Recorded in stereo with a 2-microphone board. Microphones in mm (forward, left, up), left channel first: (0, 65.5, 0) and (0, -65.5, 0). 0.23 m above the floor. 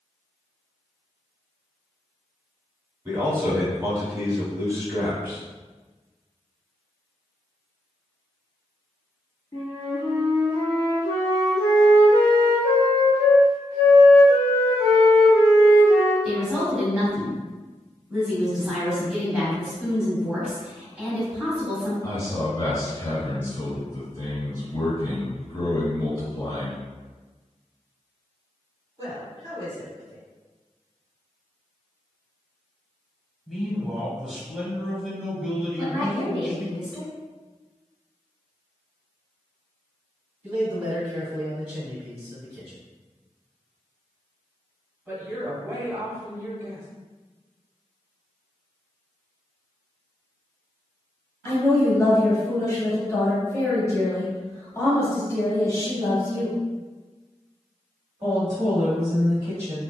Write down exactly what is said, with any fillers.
We also had quantities of loose straps. It resulted in nothing. Lizzie was desirous of getting back the spoons and forks, and if possible some... I saw vast caverns filled with the things, working, growing, multiplying. Well, how is it? Meanwhile, the splendor of the nobility... But I hear the mister. He laid the letter carefully on the chimney piece of the kitchen. But you're way off from your guess. I know you love your foolish little daughter very dearly, almost as dearly as she loves you. Old Toller was in the kitchen.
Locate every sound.
3.0 s a man speaking: 20° right (ahead or behind), 1.2 m
9.5 s a flute: 30° left (ahead or behind), 1.1 m
16.2 s a woman speaking: 5° right (ahead or behind), 1.3 m
22.0 s a man speaking: 30° left (ahead or behind), 1.8 m
29.0 s a woman speaking: 30° left (ahead or behind), 1.8 m
33.5 s a man speaking: 5° right (ahead or behind), 1.0 m
35.8 s a woman speaking: 5° left (ahead or behind), 1.7 m
40.4 s a man speaking: 15° right (ahead or behind), 1.4 m
45.1 s a woman speaking: 20° right (ahead or behind), 1.2 m
51.5 s a woman speaking: 25° left (ahead or behind), 1.1 m
58.2 s a woman speaking: 25° right (ahead or behind), 1.1 m